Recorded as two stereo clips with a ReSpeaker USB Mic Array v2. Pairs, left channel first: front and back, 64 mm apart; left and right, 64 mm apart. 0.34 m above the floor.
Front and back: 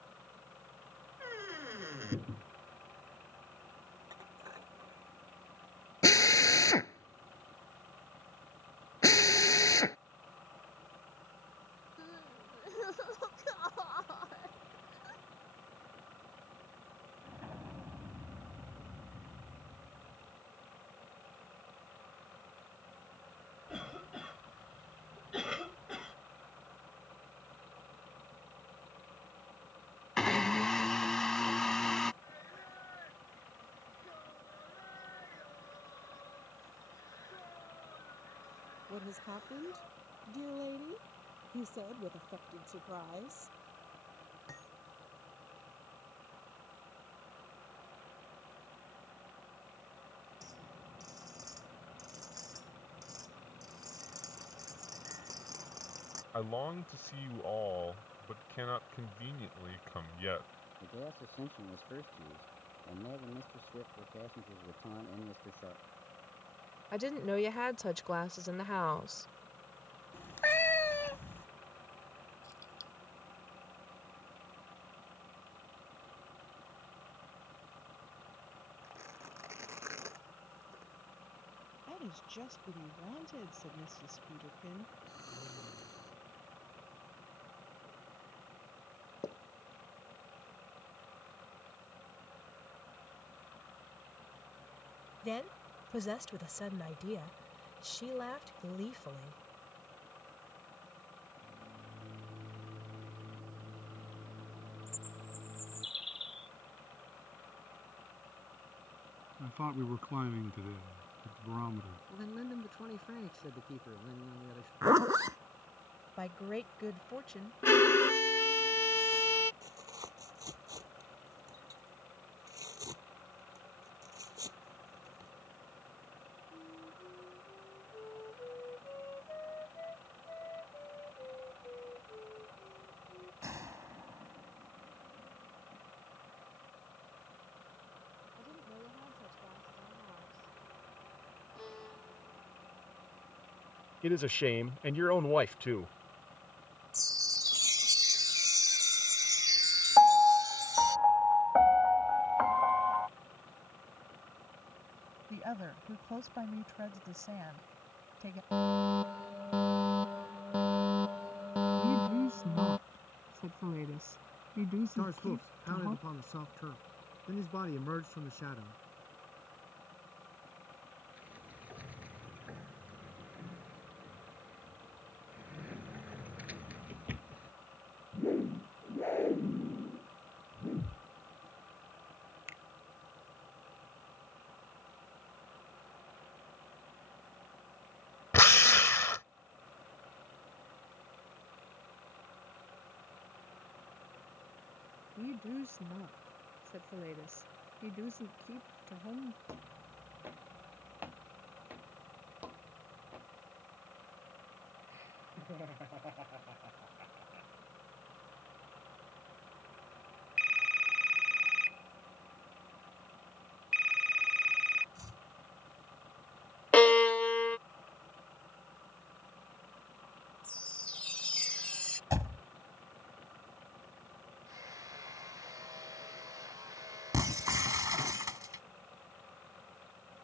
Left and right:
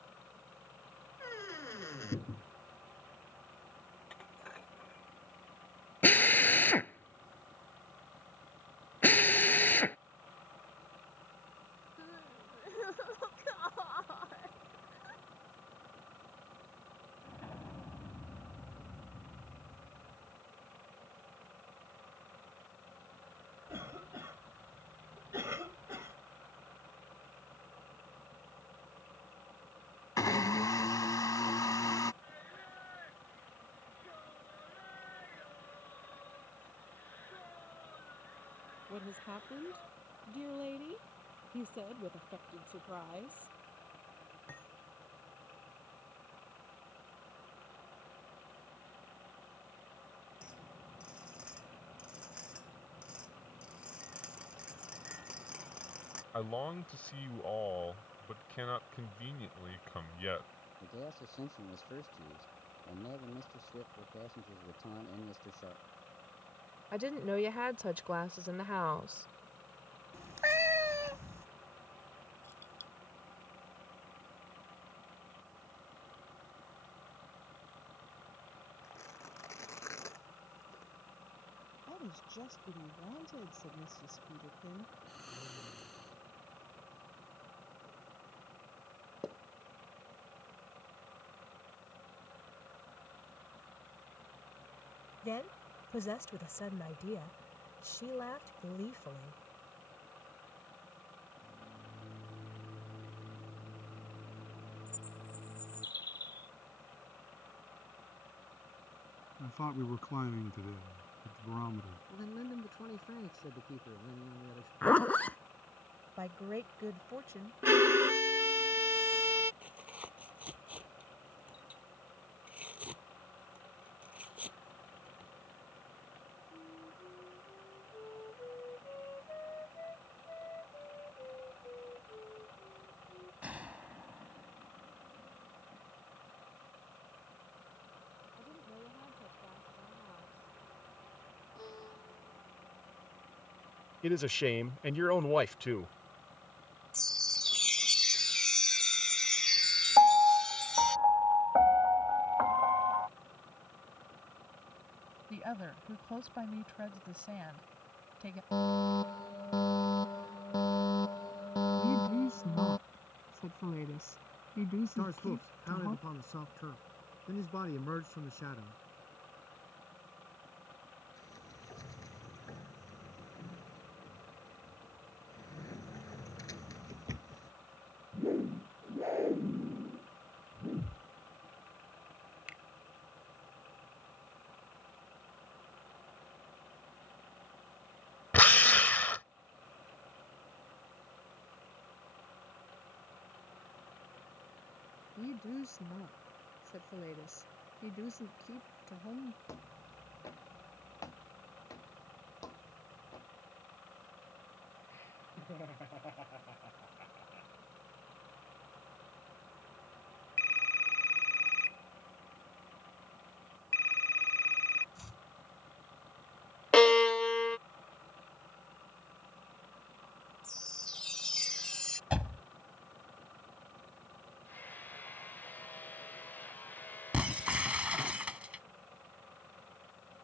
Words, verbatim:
What has happened, dear lady? He said with affected surprise. I long to see you all, but cannot conveniently come yet. The gas ascension was first used, and Meg and Mister Swift were passengers with Tom and Mister Sharp. I didn't know you had such glasses in the house. That is just what he wanted, said Missus Peterkin. Then, possessed with a sudden idea, she laughed gleefully. I thought we were climbing today. At the barometer. Well, then lend him the twenty francs, said the keeper, leaning on the other side. By great good fortune. I didn't know you had such glasses in the house. It is a shame, and your own wife, too. The other, who close by me treads the sand, take it. We do's not, said Philetus. We do's Star's hoofs pounded upon the soft turf. Then his body emerged from the shadow. He do's not, said Philetus. He doesn't keep to home.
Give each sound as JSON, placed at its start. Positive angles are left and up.
{"t": 1.2, "sound": "a squeak", "azimuth_deg": 135}
{"t": 4.0, "sound": "dishes clattering", "azimuth_deg": 170}
{"t": 6.0, "sound": "a drill", "azimuth_deg": 30}
{"t": 12.0, "sound": "crying", "azimuth_deg": 30}
{"t": 17.2, "sound": "an explosion", "azimuth_deg": 135}
{"t": 23.7, "sound": "a cough", "azimuth_deg": -105}
{"t": 30.2, "sound": "a blender", "azimuth_deg": 80}
{"t": 32.2, "sound": "singing", "azimuth_deg": 30}
{"t": 38.9, "sound": "a woman speaking", "azimuth_deg": -160}
{"t": 44.5, "sound": "cutlery clinking", "azimuth_deg": 30}
{"t": 50.4, "sound": "a clink", "azimuth_deg": -165}
{"t": 56.3, "sound": "a man speaking", "azimuth_deg": 35}
{"t": 60.8, "sound": "a man speaking", "azimuth_deg": 60}
{"t": 66.9, "sound": "a woman speaking", "azimuth_deg": -80}
{"t": 70.1, "sound": "a cat meowing", "azimuth_deg": -50}
{"t": 72.4, "sound": "keys jangling", "azimuth_deg": 40}
{"t": 78.8, "sound": "tearing paper", "azimuth_deg": 135}
{"t": 81.9, "sound": "a woman speaking", "azimuth_deg": 85}
{"t": 85.1, "sound": "snoring", "azimuth_deg": 5}
{"t": 89.2, "sound": "a pop", "azimuth_deg": -10}
{"t": 95.2, "sound": "a woman speaking", "azimuth_deg": 90}
{"t": 101.4, "sound": "a microwave", "azimuth_deg": 165}
{"t": 104.9, "sound": "a bird", "azimuth_deg": 95}
{"t": 109.4, "sound": "a man speaking", "azimuth_deg": 125}
{"t": 112.1, "sound": "a man speaking", "azimuth_deg": 80}
{"t": 114.8, "sound": "a zipper", "azimuth_deg": 150}
{"t": 116.2, "sound": "a woman speaking", "azimuth_deg": -80}
{"t": 117.6, "sound": "a violin", "azimuth_deg": -45}
{"t": 119.6, "sound": "tearing paper", "azimuth_deg": -160}
{"t": 126.5, "sound": "a flute", "azimuth_deg": 45}
{"t": 133.4, "sound": "a gunshot", "azimuth_deg": -155}
{"t": 138.4, "sound": "a woman speaking", "azimuth_deg": 145}
{"t": 141.6, "sound": "a violin", "azimuth_deg": 80}
{"t": 144.0, "sound": "a man speaking", "azimuth_deg": 15}
{"t": 146.9, "sound": "a chime", "azimuth_deg": 170}
{"t": 150.0, "sound": "a piano", "azimuth_deg": -105}
{"t": 155.3, "sound": "a woman speaking", "azimuth_deg": -155}
{"t": 158.5, "sound": "a fire alarm", "azimuth_deg": 110}
{"t": 161.8, "sound": "a woman speaking", "azimuth_deg": 135}
{"t": 165.0, "sound": "a man speaking", "azimuth_deg": 45}
{"t": 171.2, "sound": "a sliding door", "azimuth_deg": 115}
{"t": 176.5, "sound": "a drawer", "azimuth_deg": -120}
{"t": 178.1, "sound": "a whoosh", "azimuth_deg": -50}
{"t": 182.5, "sound": "a finger snap", "azimuth_deg": -155}
{"t": 188.3, "sound": "a drill", "azimuth_deg": 35}
{"t": 195.2, "sound": "a woman speaking", "azimuth_deg": 130}
{"t": 199.5, "sound": "footsteps", "azimuth_deg": 130}
{"t": 204.9, "sound": "laughter", "azimuth_deg": 140}
{"t": 210.4, "sound": "a phone ringing", "azimuth_deg": 105}
{"t": 214.9, "sound": "chopping", "azimuth_deg": 180}
{"t": 216.7, "sound": "a violin", "azimuth_deg": 35}
{"t": 220.4, "sound": "a chime", "azimuth_deg": 30}
{"t": 222.1, "sound": "a door slam", "azimuth_deg": -160}
{"t": 224.5, "sound": "hammering", "azimuth_deg": 150}
{"t": 227.1, "sound": "breaking glass", "azimuth_deg": -160}